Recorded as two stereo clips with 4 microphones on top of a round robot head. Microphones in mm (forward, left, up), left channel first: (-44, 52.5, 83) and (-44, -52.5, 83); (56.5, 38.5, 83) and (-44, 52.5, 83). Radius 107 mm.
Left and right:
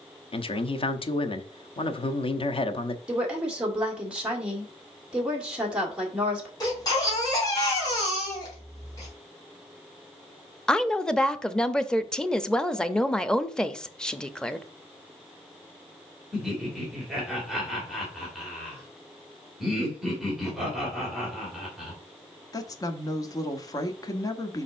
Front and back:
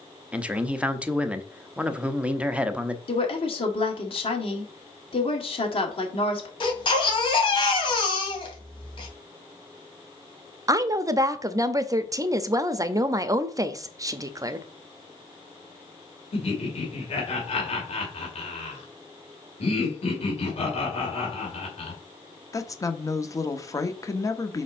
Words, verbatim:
Entering, he found two women, one of whom leaned her head upon the... They were ever so black and shiny. They weren't shut up like Nora's... I know the back of number thirteen as well as I know my own face, she declared. That snub-nosed little fright could never be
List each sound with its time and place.
0.3 s a man speaking: 95° left, 0.9 m
3.1 s a woman speaking: 10° right, 2 m
6.6 s a baby crying: 30° left, 2.5 m
10.7 s a woman speaking: 165° left, 0.8 m
16.3 s laughter: straight ahead, 2.5 m
22.5 s a woman speaking: 45° left, 1.1 m